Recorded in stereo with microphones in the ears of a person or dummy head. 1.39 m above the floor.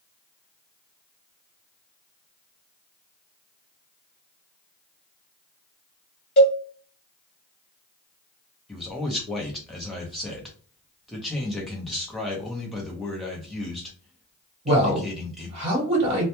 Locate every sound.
6.4 s a cowbell: 30° left (ahead or behind), 1.4 m
8.7 s a man speaking: centre (ahead or behind), 0.8 m
14.7 s a man speaking: 35° right (ahead or behind), 1.2 m